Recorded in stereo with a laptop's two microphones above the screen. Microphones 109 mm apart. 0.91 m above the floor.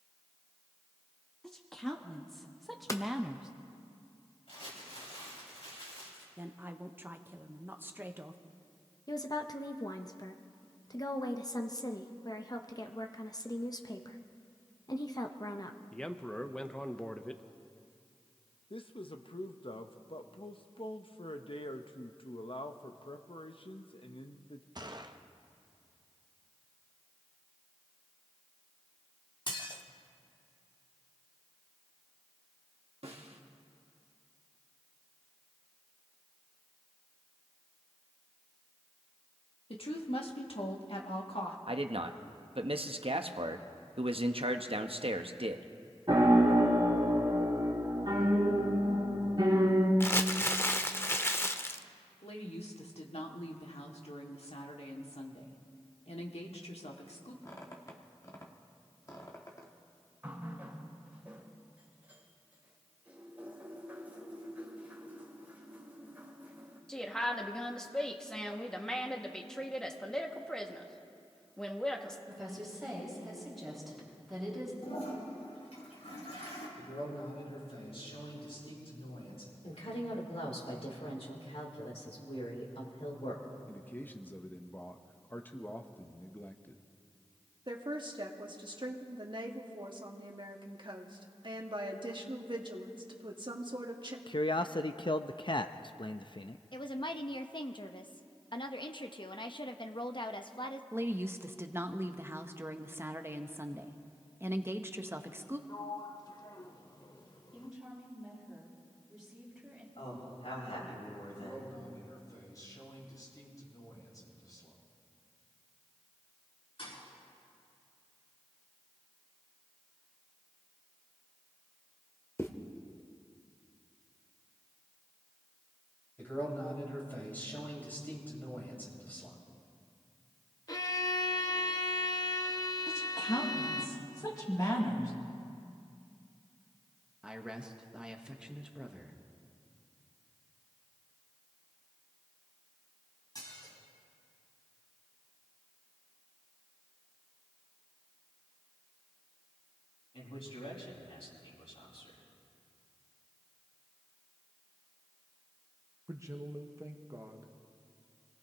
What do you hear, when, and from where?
1.4 s a woman speaking: 5° left (ahead or behind), 1.6 m; by 3.5 s 10° right (ahead or behind), 0.6 m
2.9 s hammering: 30° left (ahead or behind), 0.7 m
4.5 s crumpling: 70° left (ahead or behind), 5 m
6.4 s a woman speaking: 20° right (ahead or behind), 0.9 m
9.1 s a woman speaking: 35° left (ahead or behind), 0.8 m
15.9 s a man speaking: 10° left (ahead or behind), 0.6 m
18.7 s a man speaking: 55° left (ahead or behind), 0.8 m
24.8 s a gunshot: 40° right (ahead or behind), 0.8 m
29.5 s dishes clattering: 45° left (ahead or behind), 1.2 m
33.0 s a snare drum: 70° right (ahead or behind), 1.6 m
39.7 s a woman speaking: 60° left (ahead or behind), 1.8 m
41.7 s a man speaking: 60° right (ahead or behind), 0.8 m
46.1 s a piano: 40° right (ahead or behind), 2 m
50.0 s crumpling: 25° left (ahead or behind), 0.6 m
52.2 s a woman speaking: 75° left (ahead or behind), 2.0 m
57.4 s a squeak: 30° left (ahead or behind), 1.0 m
60.2 s a running tap: 15° right (ahead or behind), 3 m
66.9 s a woman speaking: 5° left (ahead or behind), 1.7 m
72.3 s a woman speaking: centre (ahead or behind), 6 m
74.8 s a toilet flushing: 80° left, 5.5 m
76.8 s a man speaking: 70° left (ahead or behind), 7 m
79.6 s a woman speaking: 65° left (ahead or behind), 3 m
83.7 s a man speaking: 15° left (ahead or behind), 0.7 m
87.7 s a woman speaking: 50° right (ahead or behind), 1.6 m
94.3 s a man speaking: 45° left (ahead or behind), 0.5 m
96.7 s a woman speaking: 45° left (ahead or behind), 0.9 m
100.9 s a woman speaking: 25° right (ahead or behind), 0.7 m
105.7 s a sliding door: 40° left (ahead or behind), 0.8 m
107.5 s a woman speaking: 5° right (ahead or behind), 7 m
110.0 s a man speaking: 75° left (ahead or behind), 7 m
111.3 s a man speaking: 35° left (ahead or behind), 5.5 m
116.8 s a thud: 65° left (ahead or behind), 6 m
122.4 s a zipper: 25° left (ahead or behind), 0.9 m
126.2 s a man speaking: 15° left (ahead or behind), 5 m
130.7 s a violin: 35° left (ahead or behind), 0.8 m
132.9 s a woman speaking: 35° left (ahead or behind), 2.5 m
137.2 s a man speaking: 10° right (ahead or behind), 0.9 m
143.3 s dishes clattering: 40° left (ahead or behind), 5.5 m
150.1 s a man speaking: 60° left (ahead or behind), 5 m
156.1 s a man speaking: 30° right (ahead or behind), 1.0 m